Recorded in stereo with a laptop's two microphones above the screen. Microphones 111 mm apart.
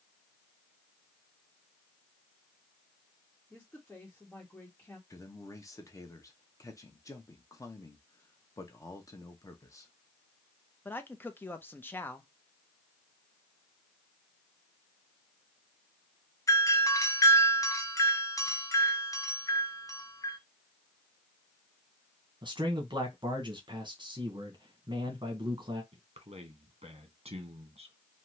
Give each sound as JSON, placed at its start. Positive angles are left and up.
{"t": 3.5, "sound": "a woman speaking", "side_deg": 15, "distance_m": 1.2}
{"t": 5.1, "sound": "a man speaking", "side_deg": 30, "distance_m": 0.6}
{"t": 10.8, "sound": "a man speaking", "side_deg": 20, "distance_m": 0.6}
{"t": 16.5, "sound": "a doorbell", "side_deg": 30, "distance_m": 0.7}
{"t": 22.4, "sound": "a man speaking", "side_deg": -45, "distance_m": 1.0}
{"t": 25.9, "sound": "a man speaking", "side_deg": -65, "distance_m": 1.0}